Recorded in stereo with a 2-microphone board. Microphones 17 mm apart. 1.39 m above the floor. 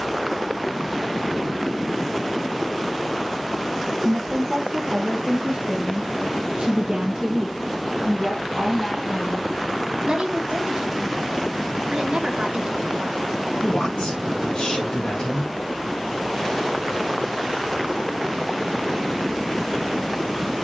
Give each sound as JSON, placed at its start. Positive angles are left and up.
{"t": 4.0, "sound": "a woman speaking", "side_deg": -80, "distance_m": 1.9}
{"t": 10.0, "sound": "a woman speaking", "side_deg": -65, "distance_m": 1.9}
{"t": 13.6, "sound": "a man speaking", "side_deg": 75, "distance_m": 2.5}